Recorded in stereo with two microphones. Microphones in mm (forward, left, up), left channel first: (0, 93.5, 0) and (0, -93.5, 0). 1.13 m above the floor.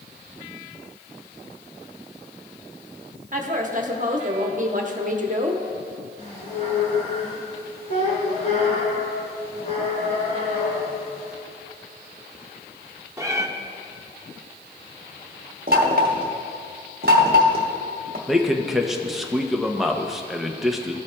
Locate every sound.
3.3 s a woman speaking: 45° right (ahead or behind), 0.9 m
6.2 s a squeak: 35° left (ahead or behind), 3 m
13.2 s a cat meowing: 15° right (ahead or behind), 0.7 m
15.7 s knocking: 55° right (ahead or behind), 1.1 m
18.3 s a man speaking: centre (ahead or behind), 0.7 m